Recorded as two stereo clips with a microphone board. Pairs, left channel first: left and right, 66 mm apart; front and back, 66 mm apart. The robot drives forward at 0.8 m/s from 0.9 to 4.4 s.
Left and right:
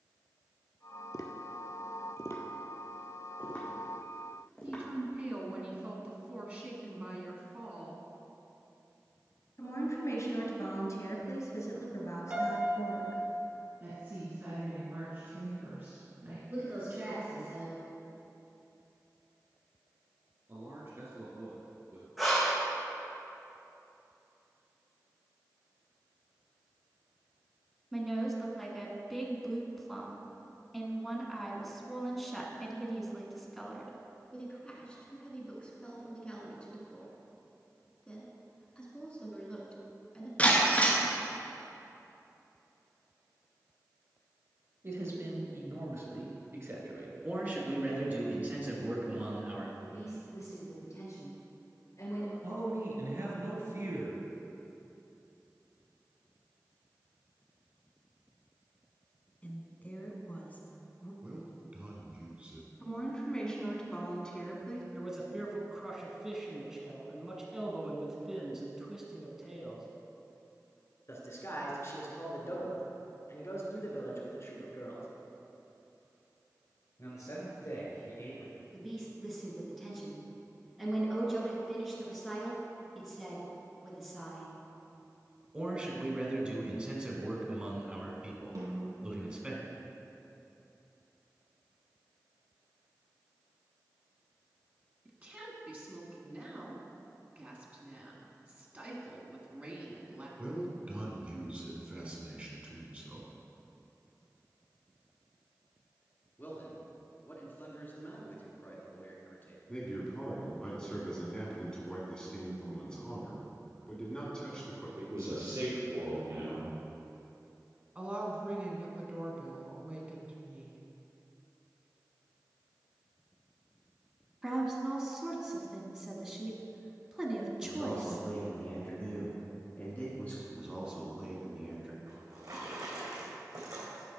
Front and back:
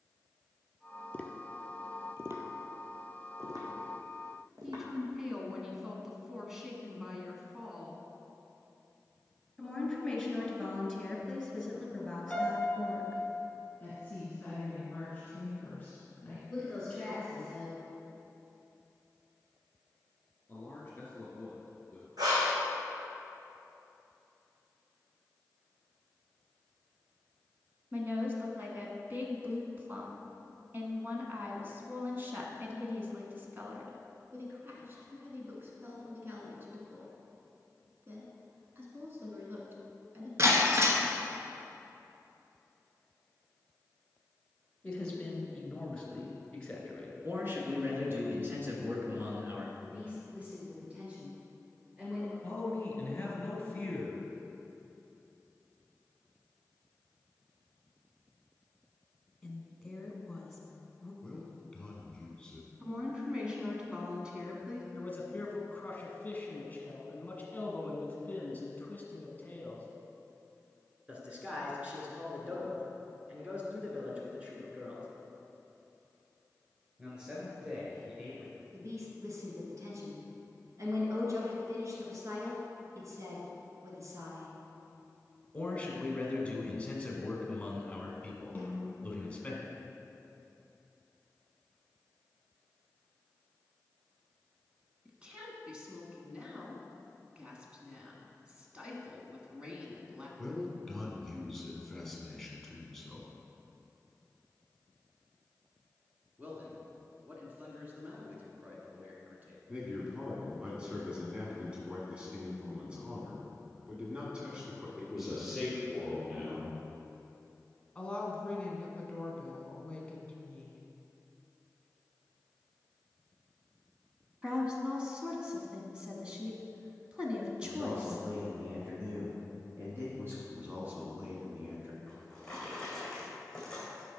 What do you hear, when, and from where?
1.1 s tapping: 65° left, 0.7 m; by 4.8 s 165° left, 2.5 m
4.6 s a woman speaking: 105° right, 1.1 m
9.6 s a woman speaking: 90° left, 1.9 m
12.3 s a piano: 60° right, 1.3 m
13.8 s a woman speaking: 60° right, 2.0 m
16.5 s a woman speaking: 75° right, 1.9 m
20.5 s a man speaking: 60° right, 2.5 m
22.2 s breathing: 175° right, 2.5 m
27.9 s a woman speaking: straight behind, 1.1 m
34.3 s a woman speaking: 155° left, 1.6 m
40.4 s breaking glass: 150° left, 1.1 m
44.8 s a man speaking: 70° right, 1.8 m
47.2 s a man speaking: 140° right, 1.6 m
49.8 s a woman speaking: 115° left, 2.5 m
52.4 s a man speaking: 65° right, 2 m
59.4 s a woman speaking: 80° left, 1.3 m
61.2 s a man speaking: 55° right, 1.1 m
62.8 s a woman speaking: 145° left, 1.2 m
64.9 s a man speaking: 15° right, 1.5 m
71.1 s a man speaking: 115° left, 2.0 m
77.0 s a man speaking: 105° left, 2 m
78.7 s a woman speaking: 175° right, 2.0 m
85.5 s a man speaking: 40° right, 1.2 m
88.5 s a snare drum: 70° right, 2.5 m
95.0 s a woman speaking: 125° right, 1.3 m
100.4 s a man speaking: 80° right, 1.5 m
106.4 s a man speaking: 130° left, 1.7 m
109.7 s a man speaking: 145° left, 1.3 m
115.0 s a man speaking: 95° right, 2.5 m
118.0 s a woman speaking: 50° right, 1.2 m
124.4 s a woman speaking: 145° right, 1.1 m
127.6 s a man speaking: 150° left, 1.8 m
130.5 s a man speaking: 145° right, 1.7 m
132.1 s a drawer: 80° right, 2.5 m